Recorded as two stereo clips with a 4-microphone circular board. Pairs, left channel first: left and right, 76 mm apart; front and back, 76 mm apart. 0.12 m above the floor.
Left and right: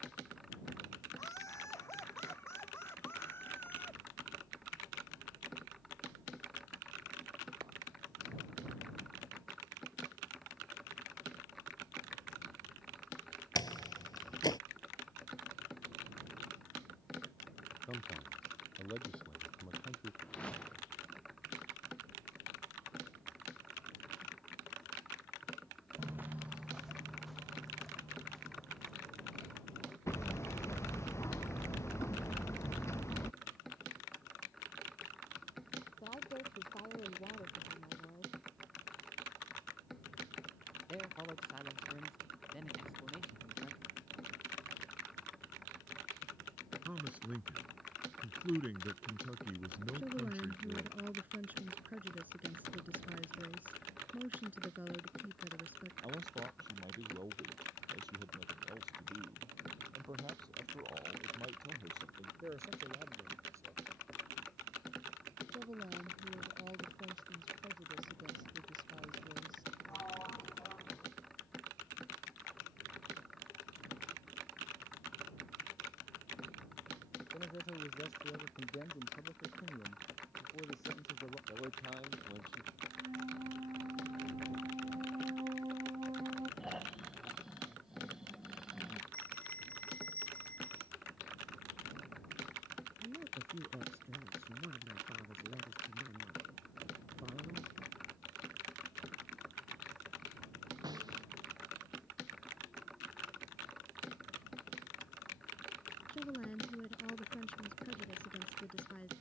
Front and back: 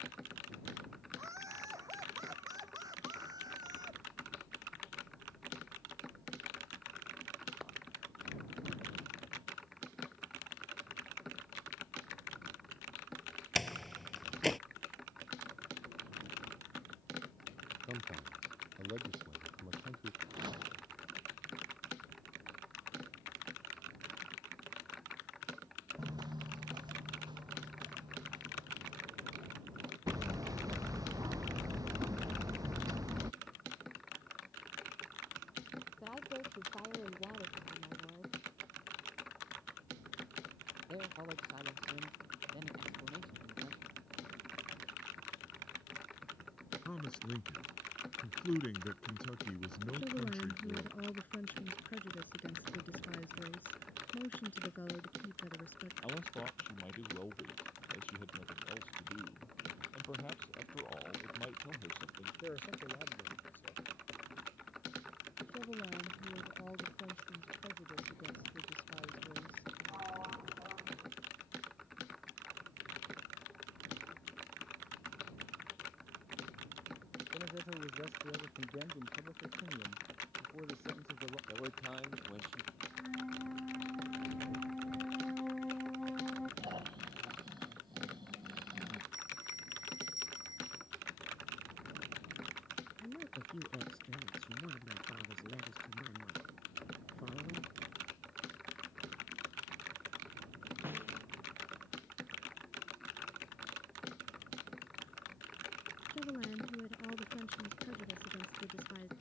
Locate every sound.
1.1 s laughter: 135° left; by 4.0 s 155° left
7.6 s a clap: 95° right
13.6 s a door slam: 90° left
17.9 s a man speaking: 165° left
20.2 s a whoosh: 165° left
26.0 s footsteps: 145° right; by 30.0 s 170° left
30.1 s hammering: 140° left
36.0 s a woman speaking: 90° left
40.9 s a man speaking: 175° right
46.9 s a man speaking: 60° right
49.9 s a woman speaking: 45° right
56.0 s a man speaking: 70° right
62.4 s a man speaking: 60° right
65.5 s a woman speaking: 70° right
69.9 s a sliding door: 145° left
77.3 s a man speaking: 130° left
81.5 s a man speaking: 95° right
82.9 s a flute: 80° right
86.6 s snoring: 170° right
89.1 s a bell: 160° left
93.0 s a woman speaking: 80° right
100.8 s a snare drum: 120° right
106.1 s a woman speaking: 35° left